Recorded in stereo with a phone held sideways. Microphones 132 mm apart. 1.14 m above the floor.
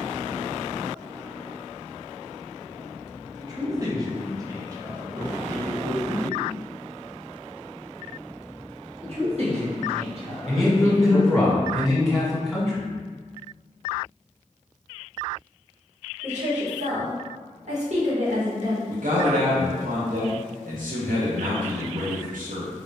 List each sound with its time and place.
3.4 s a man speaking: 25° right (ahead or behind), 0.8 m
9.0 s a man speaking: 50° right (ahead or behind), 1.0 m
10.5 s a man speaking: centre (ahead or behind), 1.2 m
16.2 s a woman speaking: 60° right (ahead or behind), 1.3 m
18.9 s a man speaking: 85° right, 0.7 m